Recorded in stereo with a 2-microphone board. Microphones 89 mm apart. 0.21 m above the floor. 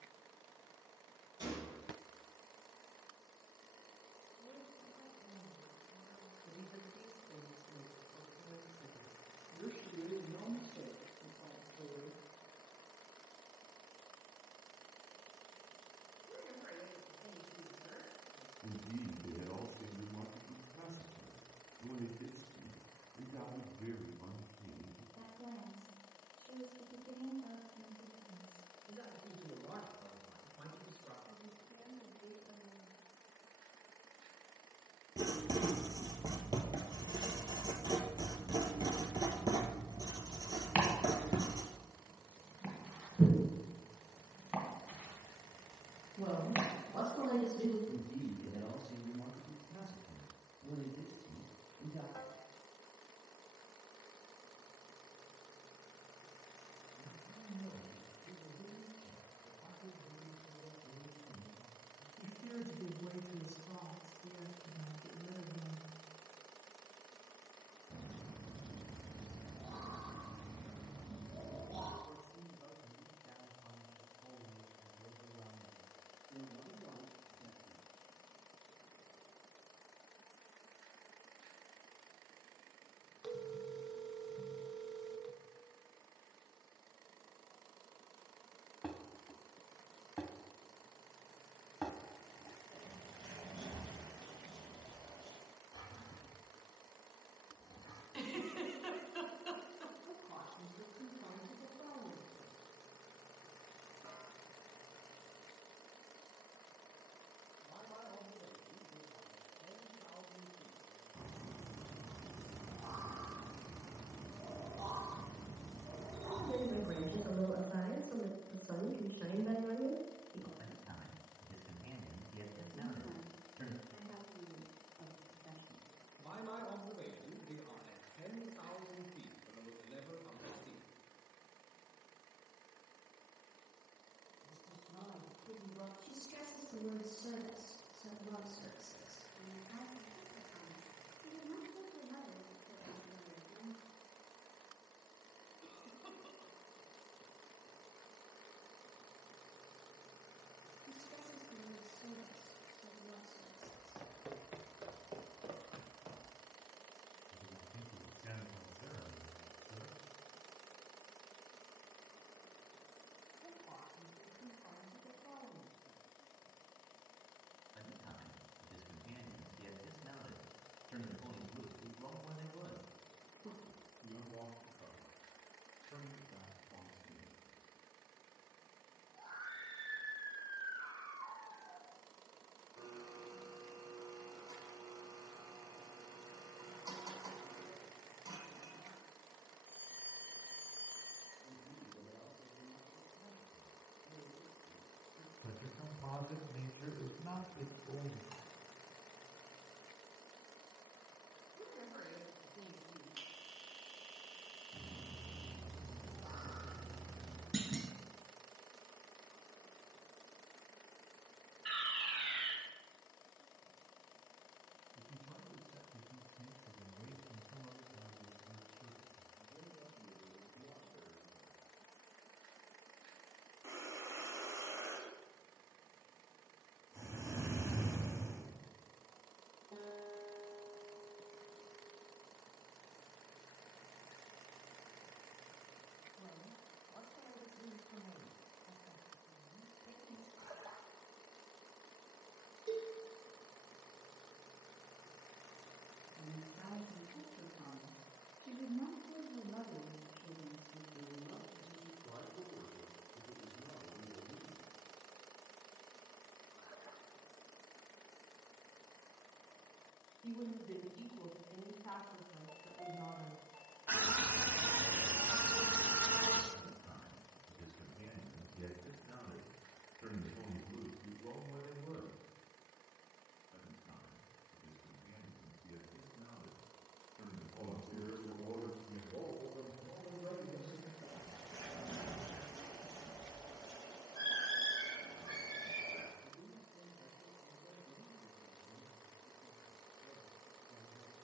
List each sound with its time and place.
1.4 s a gunshot: 55° right (ahead or behind), 3.5 m
4.4 s a woman speaking: 20° right (ahead or behind), 3 m
6.5 s a woman speaking: 10° right (ahead or behind), 1.0 m
9.5 s a woman speaking: 20° right (ahead or behind), 2.5 m
16.3 s a woman speaking: 20° right (ahead or behind), 2.5 m
18.6 s a man speaking: 30° right (ahead or behind), 1.3 m
25.1 s a woman speaking: 75° right (ahead or behind), 4.5 m
28.9 s a man speaking: 15° right (ahead or behind), 2.5 m
31.3 s a woman speaking: 30° right (ahead or behind), 1.3 m
35.2 s writing: 50° right (ahead or behind), 1.2 m
40.8 s chopping: 15° right (ahead or behind), 2.0 m
46.2 s a woman speaking: 50° right (ahead or behind), 2.5 m
47.9 s a man speaking: 55° right (ahead or behind), 3 m
52.1 s a piano: 40° left (ahead or behind), 0.5 m
57.0 s a man speaking: 65° right (ahead or behind), 3.5 m
62.2 s a woman speaking: 35° right (ahead or behind), 1.8 m
67.9 s laughter: 60° right (ahead or behind), 3 m
72.0 s a man speaking: 30° right (ahead or behind), 1.6 m
76.3 s a man speaking: 55° right (ahead or behind), 2.5 m
83.2 s a phone ringing: 5° right (ahead or behind), 1.2 m
88.8 s dishes clattering: 5° left (ahead or behind), 0.7 m
92.7 s a bird: 60° right (ahead or behind), 4 m
95.7 s a drawer: 50° left (ahead or behind), 1.6 m
98.1 s a giggle: centre (ahead or behind), 1.3 m
100.0 s a woman speaking: 60° right (ahead or behind), 3.5 m
104.0 s a snare drum: 50° right (ahead or behind), 2.5 m
107.6 s a man speaking: 60° right (ahead or behind), 3.5 m
111.2 s laughter: 30° right (ahead or behind), 1.8 m
116.3 s a woman speaking: 25° right (ahead or behind), 2.5 m
120.6 s a man speaking: 25° right (ahead or behind), 1.5 m
122.7 s a woman speaking: 20° right (ahead or behind), 1.4 m
126.2 s a man speaking: 5° left (ahead or behind), 1.5 m
130.3 s a whoosh: 25° right (ahead or behind), 3 m
134.4 s a woman speaking: 50° right (ahead or behind), 2.5 m
136.0 s a woman speaking: 40° right (ahead or behind), 2.5 m
139.3 s a woman speaking: 30° right (ahead or behind), 2.0 m
142.7 s a whoosh: 30° right (ahead or behind), 4 m
145.6 s a cough: 5° right (ahead or behind), 1.3 m
150.8 s a woman speaking: 45° right (ahead or behind), 3 m
153.6 s footsteps: 20° left (ahead or behind), 1.6 m; by 156.3 s 75° right (ahead or behind), 2.0 m
157.3 s a man speaking: 20° right (ahead or behind), 1.4 m
163.4 s a woman speaking: 5° left (ahead or behind), 1.4 m
167.8 s a man speaking: 10° right (ahead or behind), 1.7 m
173.4 s a man speaking: 45° right (ahead or behind), 3 m
179.1 s a scream: 65° right (ahead or behind), 3.5 m
182.8 s a blender: 50° right (ahead or behind), 1.4 m
189.7 s a bell: 20° left (ahead or behind), 0.8 m
191.4 s a man speaking: 25° right (ahead or behind), 2.5 m
195.4 s a man speaking: 20° left (ahead or behind), 1.0 m
198.3 s tapping: 10° right (ahead or behind), 1.0 m
201.6 s a woman speaking: 60° right (ahead or behind), 2 m
203.2 s a bell: 5° left (ahead or behind), 1.0 m
204.7 s laughter: 55° right (ahead or behind), 2.5 m
207.5 s a clunk: centre (ahead or behind), 0.9 m
211.7 s a fire alarm: 5° left (ahead or behind), 2 m
214.9 s a man speaking: 5° left (ahead or behind), 1.7 m
219.4 s a man speaking: 70° right (ahead or behind), 3 m
223.6 s breathing: 35° right (ahead or behind), 1.5 m
229.7 s a guitar: 70° right (ahead or behind), 3.5 m
236.2 s a woman speaking: 15° left (ahead or behind), 1.2 m
240.4 s a splash: 45° right (ahead or behind), 1.0 m
242.7 s a cowbell: 60° right (ahead or behind), 2 m
246.2 s a woman speaking: 25° right (ahead or behind), 2.5 m
250.9 s a man speaking: 60° right (ahead or behind), 3 m
256.6 s a splash: 60° right (ahead or behind), 1.0 m
260.2 s a woman speaking: 20° left (ahead or behind), 1.7 m
262.5 s a chime: 25° right (ahead or behind), 1.3 m
263.9 s a scream: 20° right (ahead or behind), 1.2 m
266.5 s a man speaking: 20° right (ahead or behind), 3 m
273.5 s a man speaking: 55° right (ahead or behind), 2 m
277.6 s a man speaking: 70° right (ahead or behind), 3.5 m
281.0 s a bird: 50° right (ahead or behind), 3.5 m
286.2 s a man speaking: 45° right (ahead or behind), 4 m